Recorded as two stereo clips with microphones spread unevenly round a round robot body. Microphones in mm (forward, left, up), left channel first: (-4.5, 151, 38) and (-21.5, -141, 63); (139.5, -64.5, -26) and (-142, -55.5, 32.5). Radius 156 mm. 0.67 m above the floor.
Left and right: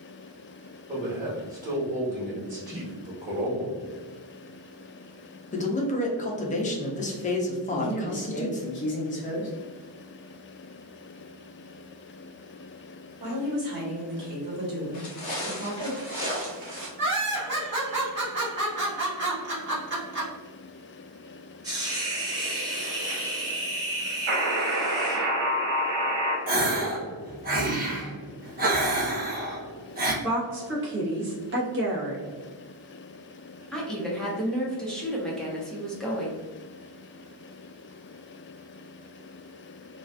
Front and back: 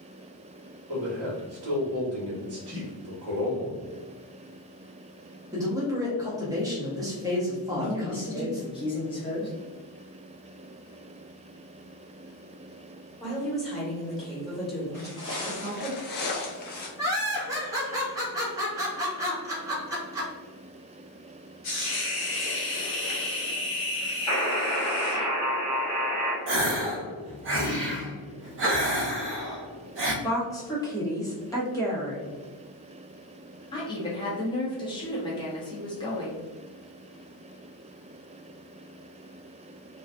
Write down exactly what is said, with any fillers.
of the head, still holding in its teeth the koromo. The deliberate cultivation of this phase of thought constitutes the keys in his pose. While he was hiding in the cave of Adula, the prophet box for kitties at Garrett. I even had the nerve to shoot him again as he was going.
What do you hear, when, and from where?
0.9 s a man speaking: 150° right, 1.2 m
2.7 s a snare drum: straight ahead, 1.2 m
5.5 s a man speaking: 90° left, 0.5 m
7.7 s a man speaking: 55° left, 0.7 m
13.2 s a woman speaking: 90° right, 1.4 m
14.9 s footsteps: 90° left, 0.9 m; by 16.9 s 60° right, 1.0 m
17.0 s laughter: 95° right, 1.2 m
21.6 s a hiss: 20° right, 1.2 m
24.3 s a buzzer: 80° right, 1.4 m
26.5 s a gasp: 145° right, 0.8 m
30.2 s a woman speaking: 60° right, 1.0 m
33.7 s a woman speaking: 10° left, 0.7 m